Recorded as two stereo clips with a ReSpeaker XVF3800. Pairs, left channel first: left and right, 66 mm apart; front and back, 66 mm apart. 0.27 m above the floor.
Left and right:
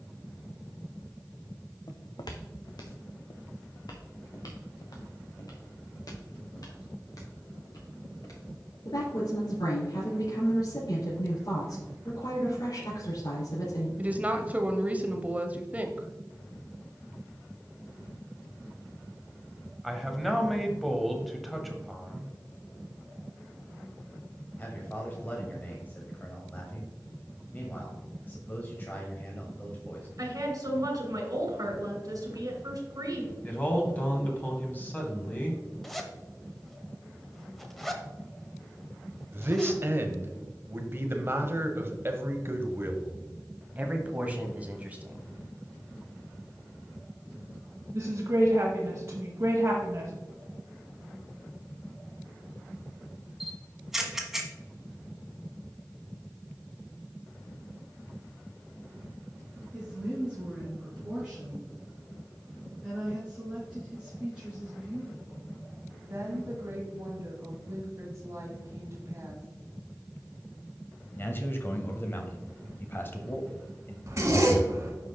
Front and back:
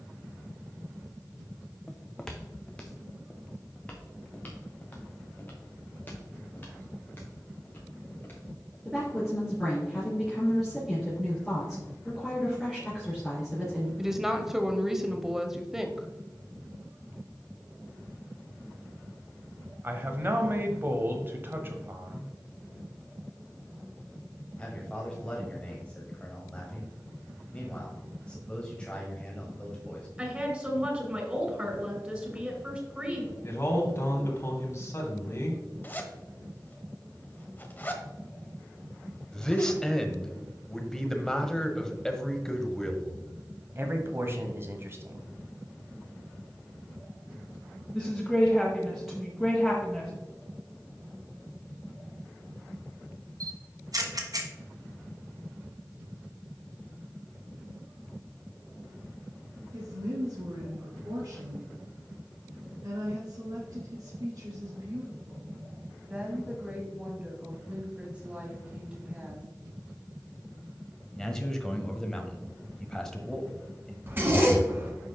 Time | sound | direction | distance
1.9 | footsteps | 85° left | 1.2 m
8.8 | a woman speaking | 85° left | 4 m
14.0 | a woman speaking | 105° right | 1.0 m
19.8 | a man speaking | straight behind | 1.3 m
24.6 | a man speaking | 60° left | 1.5 m
30.2 | a woman speaking | 110° right | 2.5 m
33.4 | a man speaking | 35° left | 2.5 m
35.8 | a zipper | 5° left | 1.1 m
39.3 | a man speaking | 80° right | 1.1 m
43.8 | a man speaking | 145° right | 1.5 m
47.9 | a woman speaking | 90° right | 1.6 m
53.4 | a camera shutter | 175° right | 1.3 m
59.7 | a woman speaking | 170° right | 3.5 m
66.0 | a woman speaking | 115° right | 1.9 m
71.2 | a man speaking | 80° left | 1.2 m
74.1 | a zipper | 125° right | 1.8 m